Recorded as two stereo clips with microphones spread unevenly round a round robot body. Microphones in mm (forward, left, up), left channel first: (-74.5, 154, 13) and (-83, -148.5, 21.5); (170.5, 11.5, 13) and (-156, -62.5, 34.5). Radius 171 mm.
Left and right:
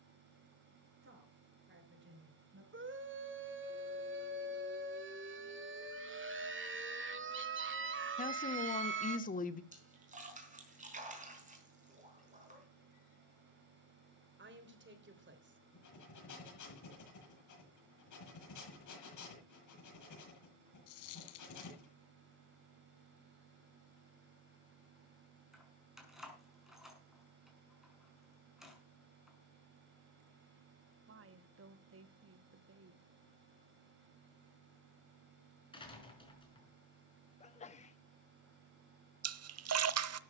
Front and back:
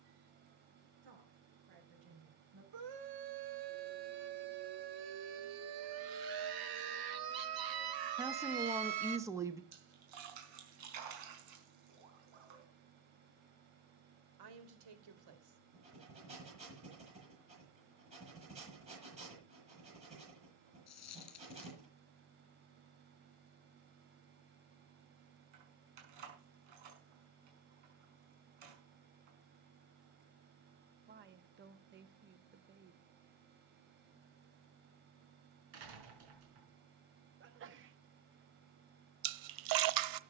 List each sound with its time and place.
1.0 s a woman speaking: 145° right, 8 m; by 2.6 s 150° right, 9 m
2.7 s a scream: 145° right, 2.5 m
8.2 s a woman speaking: 115° left, 1.1 m
9.7 s a splash: 160° right, 4.5 m
14.4 s a woman speaking: 145° right, 3.5 m
15.7 s breathing: 120° left, 9 m
20.9 s a dropped coin: 65° left, 3 m
25.5 s keys jangling: straight behind, 5.5 m
31.1 s a woman speaking: 115° right, 1.1 m
35.7 s a door slam: 165° left, 5.5 m
37.4 s a sneeze: 145° left, 0.8 m
39.2 s a splash: 135° right, 1.0 m